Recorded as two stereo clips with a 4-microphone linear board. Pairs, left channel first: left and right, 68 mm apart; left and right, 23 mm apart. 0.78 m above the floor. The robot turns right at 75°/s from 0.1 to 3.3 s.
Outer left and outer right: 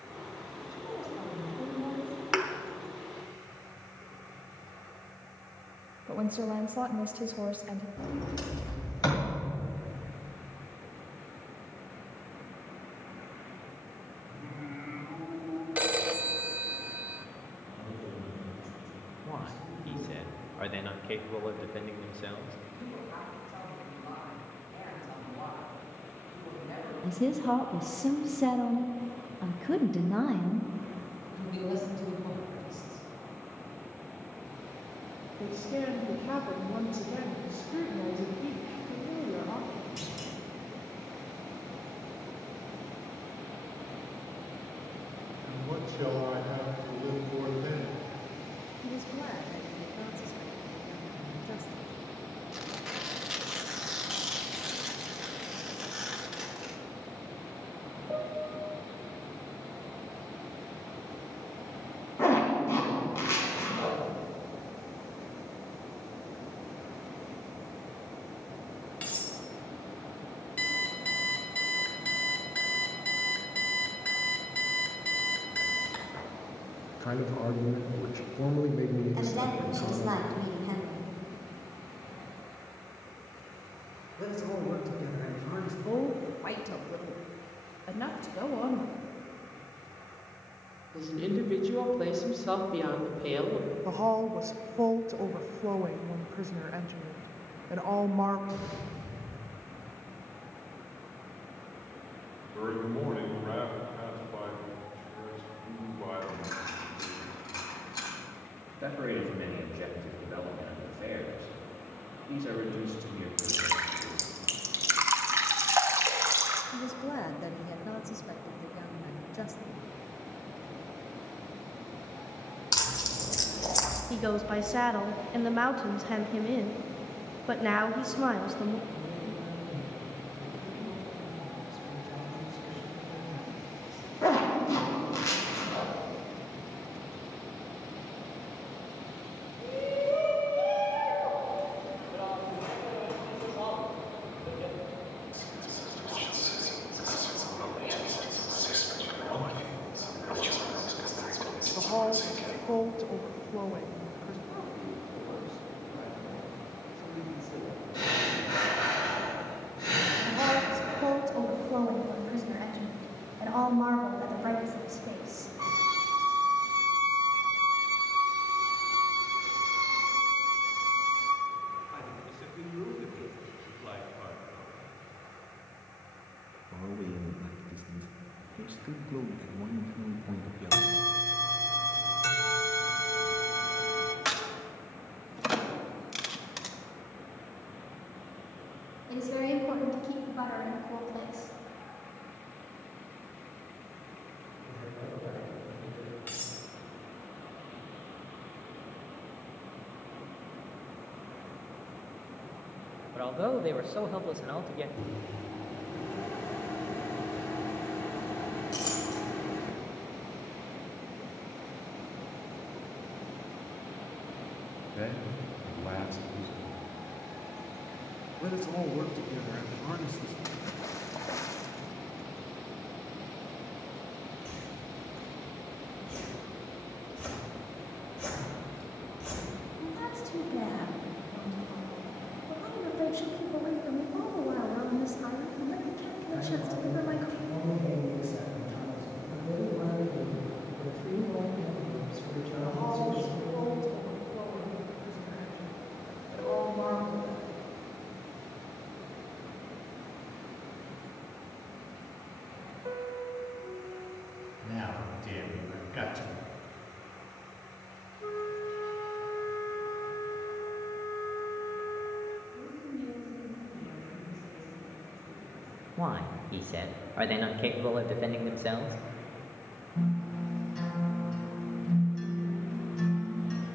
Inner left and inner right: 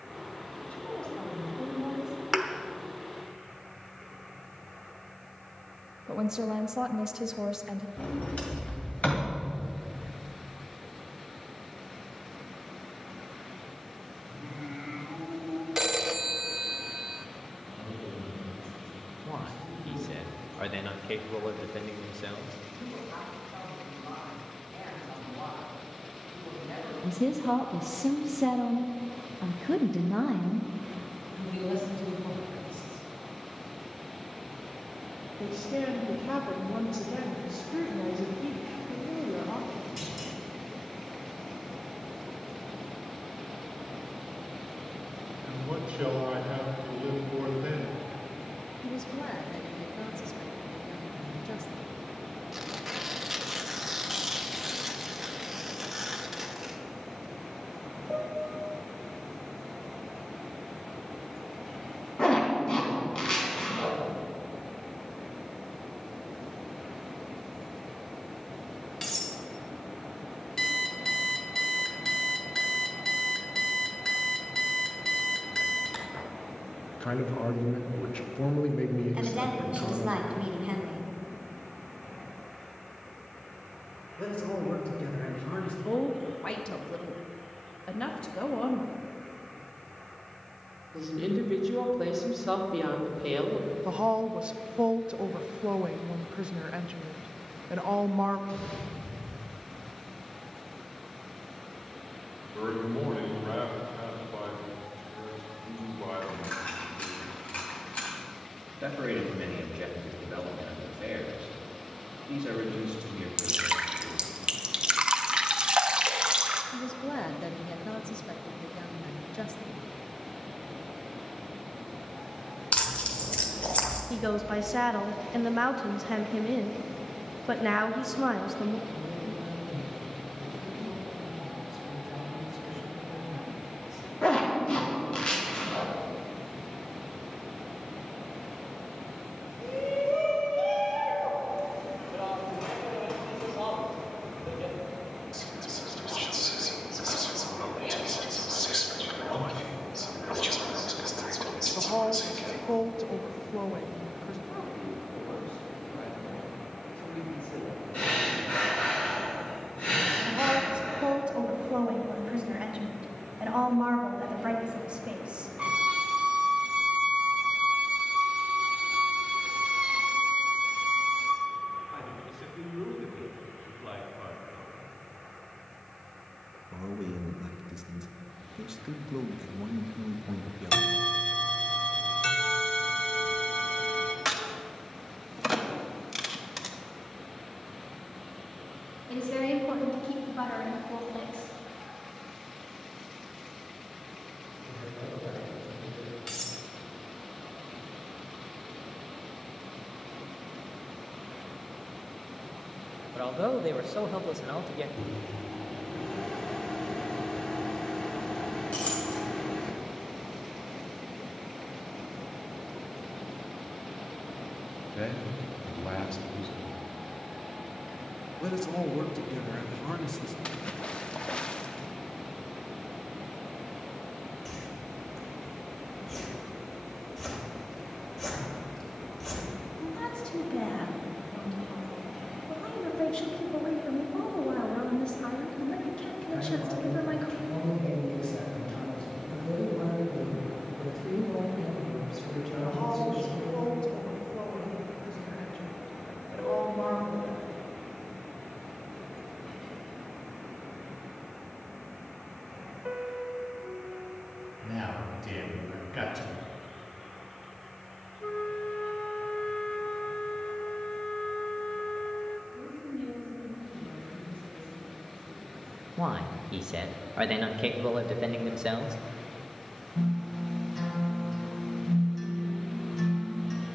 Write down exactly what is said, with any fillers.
But when Sir Lancelot missed his horse and Why, he said, are they not capable of defending themselves? As his heart was so set on it, I couldn't deny him. They scanned the cabin once again, scrutinizing each familiar object. And what shall I have to live for then? He was glad that he had not suspected the young man justly. Kind of argument which formerly made me evidently she disliked reading Henry. Let's all work together and harness. Oh, wait a little. Enough to go on. Does an individual place himself beyond the pale of... The hall was full to overflowing when the prisoner entered it, and all marveled. During the morning, wrath passed by true violence. Separated from any objective development of affairs, these are reduced to mere personal security. He was glad that he had not suspected the young man of justly. He goes by saddle, and the mountains hem him in, but now he smiles the more. The hall was full to overflowing when the prisoner. The hall was full to overflowing when the prisoner entered, and all marveled at the brightness of his face. I think you simply ruined the good, replied Cardinal. Far away in the black distance, there still glowed that one tiny point of yellow. It is very important to keep the butter in a cool place. But although they were so helpless and altogether... Then, at last, it was over. Let us all work together and harness this. Well, that's too bad, mourned Holly. But I am afraid she'll keep away from me all the while we're on this island and let me can't get a chance to give her my coffee. Only any except McDonald. A little while later, the three more pilgrims were joined. The hall was full to overflowing when the prisoner entered, and all marveled at it. Now, damn you, I've got to. Why, he said, are they not capable of defending themselves?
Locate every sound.
0.6 s a woman speaking: 105° left, 2.5 m; by 2.2 s 135° right, 2.5 m
2.3 s a thud: 10° right (ahead or behind), 1.1 m; by 2.5 s 20° right (ahead or behind), 1.1 m
6.1 s a woman speaking: 25° right (ahead or behind), 0.8 m
8.0 s a sliding door: 85° left, 2.0 m
14.3 s singing: centre (ahead or behind), 2.5 m
15.8 s a phone ringing: 25° right (ahead or behind), 0.5 m
17.7 s a man speaking: 50° left (ahead or behind), 5 m
19.2 s a man speaking: 15° left (ahead or behind), 0.7 m
22.7 s a woman speaking: 45° left (ahead or behind), 4.5 m
27.0 s a woman speaking: centre (ahead or behind), 0.5 m
31.3 s a man speaking: 75° left (ahead or behind), 5 m
35.4 s a woman speaking: 25° left (ahead or behind), 1.0 m
40.0 s a clunk: 5° right (ahead or behind), 2.5 m
45.5 s a man speaking: 60° right (ahead or behind), 1.5 m
48.8 s a woman speaking: 30° left (ahead or behind), 1.0 m
52.5 s tearing paper: 10° right (ahead or behind), 1.0 m
58.1 s a piano: 20° right (ahead or behind), 1.3 m
62.2 s a zipper: 40° left (ahead or behind), 2.5 m
69.0 s cutlery clinking: 25° left (ahead or behind), 1.5 m
70.6 s an alarm clock: 25° left (ahead or behind), 1.5 m
77.0 s a man speaking: 60° left (ahead or behind), 1.2 m
79.1 s a woman speaking: 60° right (ahead or behind), 1.9 m
84.2 s a man speaking: 65° left (ahead or behind), 2.5 m
85.8 s a woman speaking: 40° left (ahead or behind), 0.9 m
90.9 s a woman speaking: 5° right (ahead or behind), 1.5 m
93.8 s a woman speaking: 45° right (ahead or behind), 0.5 m
98.5 s an explosion: 55° left (ahead or behind), 2 m
102.5 s a man speaking: 20° left (ahead or behind), 3 m
106.2 s a dropped coin: 75° left (ahead or behind), 2.5 m
108.8 s a man speaking: 40° right (ahead or behind), 1.4 m
113.4 s dripping: 45° right (ahead or behind), 0.8 m
116.7 s a woman speaking: 45° left (ahead or behind), 0.8 m
122.7 s tearing paper: 70° left (ahead or behind), 1.5 m
124.1 s a woman speaking: 10° right (ahead or behind), 0.7 m
128.9 s a woman speaking: 5° right (ahead or behind), 2.5 m
134.2 s a zipper: 45° left (ahead or behind), 2.0 m
139.6 s a shout: 30° left (ahead or behind), 3.5 m
145.3 s whispering: 25° left (ahead or behind), 1.6 m
151.8 s a woman speaking: 10° left (ahead or behind), 0.7 m
154.5 s a woman speaking: 80° left, 2.5 m
157.9 s breathing: 85° left, 5.5 m
160.2 s a woman speaking: 60° right (ahead or behind), 1.5 m
165.6 s a violin: 60° right (ahead or behind), 1.9 m
171.9 s a man speaking: 5° right (ahead or behind), 2 m
176.7 s a man speaking: 25° right (ahead or behind), 0.8 m
180.7 s a bell: 45° left (ahead or behind), 0.9 m
184.2 s a crack: 5° right (ahead or behind), 1.1 m
189.1 s a woman speaking: 60° left (ahead or behind), 1.7 m
194.7 s a man speaking: 70° left (ahead or behind), 3 m
196.3 s cutlery clinking: 25° left (ahead or behind), 1.5 m
203.2 s a man speaking: 20° right (ahead or behind), 0.7 m
205.0 s a microwave: 35° left (ahead or behind), 1.3 m
208.7 s a clink: 85° left, 4 m
214.9 s a man speaking: 30° left (ahead or behind), 1.2 m
218.4 s a man speaking: 20° left (ahead or behind), 1.0 m
220.4 s a splash: 50° left (ahead or behind), 0.7 m
224.4 s a whoosh: 20° left (ahead or behind), 3 m
229.8 s a woman speaking: 40° left (ahead or behind), 1.8 m
236.3 s a man speaking: 40° left (ahead or behind), 5 m
239.3 s a woman speaking: 10° left (ahead or behind), 3.5 m
242.6 s a woman speaking: 45° left (ahead or behind), 2.5 m
246.4 s a piano: 25° left (ahead or behind), 3 m
252.8 s a piano: 80° right, 1.3 m
254.6 s a man speaking: 10° left (ahead or behind), 2.5 m
258.2 s a flute: 60° left (ahead or behind), 0.5 m
262.5 s a woman speaking: 80° left, 5.5 m
266.0 s a man speaking: 35° right (ahead or behind), 0.9 m
269.9 s a guitar: 10° left (ahead or behind), 3 m